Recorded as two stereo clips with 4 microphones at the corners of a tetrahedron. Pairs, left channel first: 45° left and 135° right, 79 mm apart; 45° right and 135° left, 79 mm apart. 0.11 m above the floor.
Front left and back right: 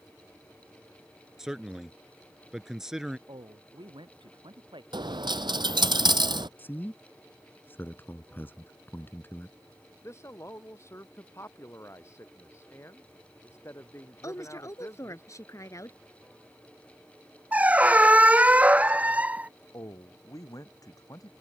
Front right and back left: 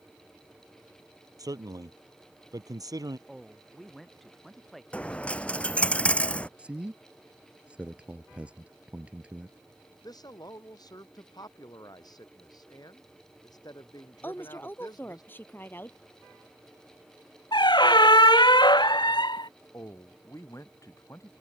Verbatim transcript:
Certainly, but considering... Oh, we went to twenty places. See? Said a tall peasant, pointing to it. This alone will serve to popularize sickness, and instead of being driven oh, Mister out of Oglethorpe, business... she cried out. Oh, we went to twenty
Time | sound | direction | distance
1.4 | a man speaking | 145° left | ?
3.3 | a man speaking | 135° right | ?
4.9 | a dropped coin | 120° right | ?
6.6 | a man speaking | 75° left | ?
10.0 | a man speaking | 10° right | ?
14.2 | a woman speaking | 10° left | ?
17.5 | a squeak | 65° right | ?
19.7 | a man speaking | 5° left | ?